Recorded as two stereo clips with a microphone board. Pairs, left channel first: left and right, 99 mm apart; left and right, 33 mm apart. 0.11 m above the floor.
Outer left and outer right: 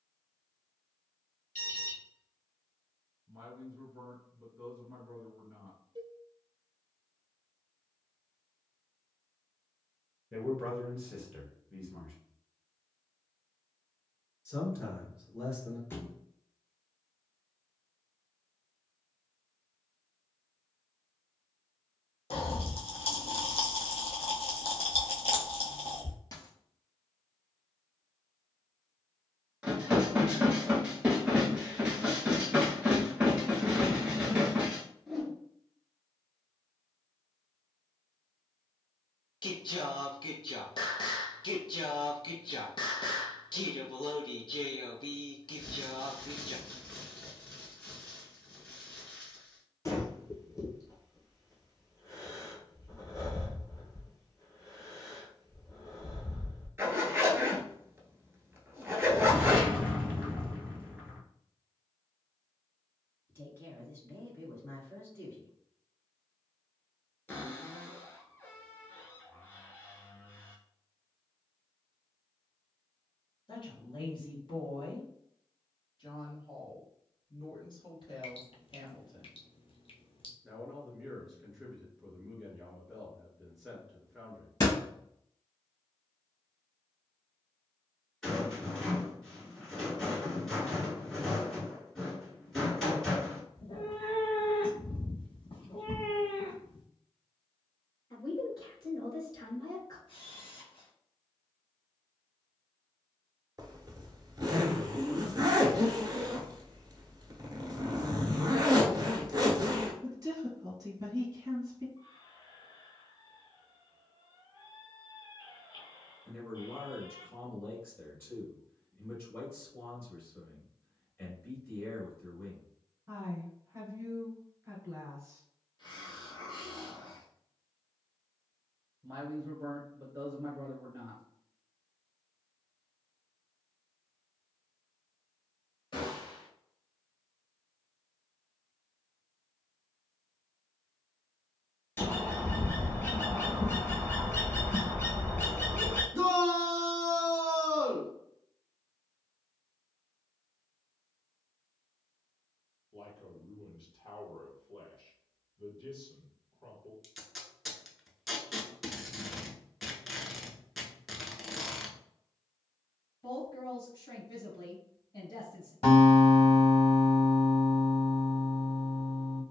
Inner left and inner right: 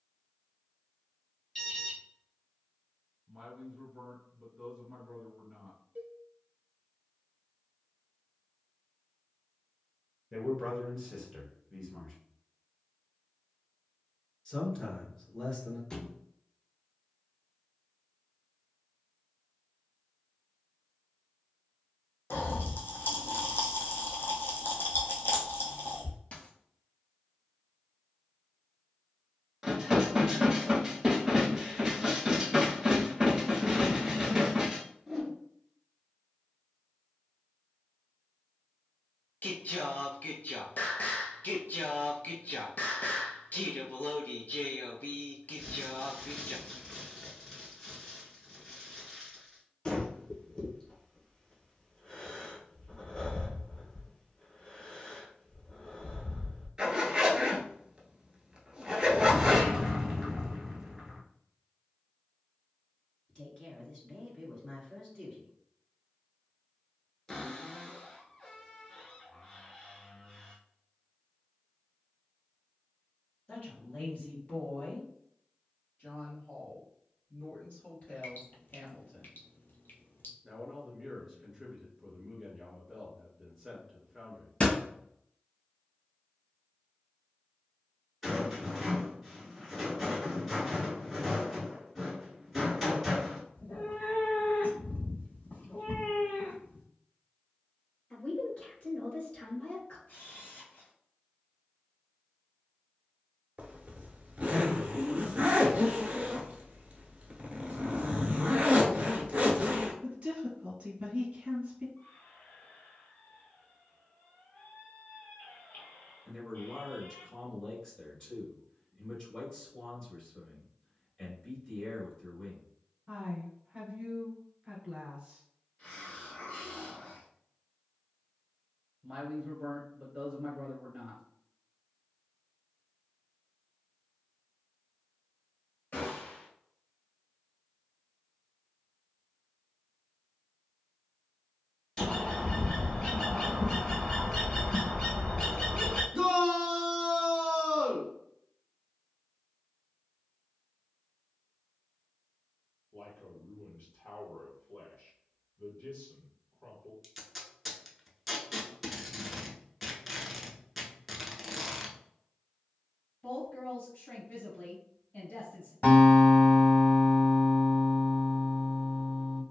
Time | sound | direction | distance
1.6 | an alarm | 25° left (ahead or behind) | 1.4 m
3.3 | a man speaking | 15° right (ahead or behind) | 1.7 m
6.0 | a cowbell | 50° right (ahead or behind) | 0.7 m
10.3 | a man speaking | 10° left (ahead or behind) | 1.1 m
14.4 | a man speaking | 25° left (ahead or behind) | 1.3 m
15.9 | a thud | 25° left (ahead or behind) | 0.6 m
22.3 | a pop | 80° left | 0.9 m
26.3 | a dropped coin | 35° left (ahead or behind) | 0.9 m
29.6 | dishes clattering | 10° right (ahead or behind) | 1.1 m
35.1 | a whoosh | 5° right (ahead or behind) | 0.8 m
39.4 | singing | 55° left (ahead or behind) | 0.6 m
45.6 | crumpling | 15° left (ahead or behind) | 1.8 m
49.9 | breathing | 30° left (ahead or behind) | 0.9 m
56.8 | a zipper | 25° right (ahead or behind) | 0.7 m
59.0 | a whoosh | 20° right (ahead or behind) | 1.3 m
63.3 | a woman speaking | 25° left (ahead or behind) | 1.4 m
67.3 | a cupboard door | 20° left (ahead or behind) | 0.8 m
73.5 | a woman speaking | 50° left (ahead or behind) | 1.9 m
76.0 | a woman speaking | 50° left (ahead or behind) | 1.9 m
78.2 | dripping | 65° left (ahead or behind) | 0.7 m
80.4 | a man speaking | centre (ahead or behind) | 1.4 m
84.6 | a door slam | 35° left (ahead or behind) | 1.9 m
88.2 | a rattle | 5° left (ahead or behind) | 1.5 m
93.5 | a cat meowing | 65° left (ahead or behind) | 1.0 m
98.1 | a woman speaking | 40° left (ahead or behind) | 1.7 m
100.1 | a camera shutter | 65° left (ahead or behind) | 1.0 m
103.6 | a zipper | 40° right (ahead or behind) | 0.8 m
110.0 | a woman speaking | 30° right (ahead or behind) | 1.5 m
112.0 | a squeak | 50° left (ahead or behind) | 1.2 m
116.2 | a man speaking | 25° left (ahead or behind) | 1.9 m
123.1 | a woman speaking | 30° right (ahead or behind) | 1.2 m
125.8 | a hiss | 50° left (ahead or behind) | 1.4 m
129.0 | a man speaking | 25° right (ahead or behind) | 1.1 m
135.9 | a gunshot | 55° left (ahead or behind) | 1.0 m
142.0 | a bird | 20° left (ahead or behind) | 0.9 m
146.1 | a shout | 25° right (ahead or behind) | 1.1 m
152.9 | a man speaking | 60° left (ahead or behind) | 1.9 m
157.0 | tape being pulled | centre (ahead or behind) | 0.6 m
163.2 | a woman speaking | 40° left (ahead or behind) | 1.9 m
165.8 | a guitar | 80° left | 1.8 m